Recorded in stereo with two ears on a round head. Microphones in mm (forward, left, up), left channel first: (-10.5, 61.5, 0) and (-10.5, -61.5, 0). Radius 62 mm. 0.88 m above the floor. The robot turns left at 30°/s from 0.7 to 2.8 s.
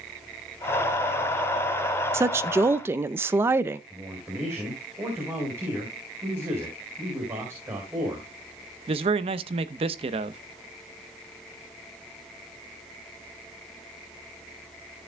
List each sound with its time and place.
2.1 s a woman speaking: 20° right (ahead or behind), 0.6 m; by 3.8 s 15° right (ahead or behind), 0.6 m
3.9 s a man speaking: 20° right (ahead or behind), 4.5 m
8.9 s a man speaking: 40° right (ahead or behind), 0.9 m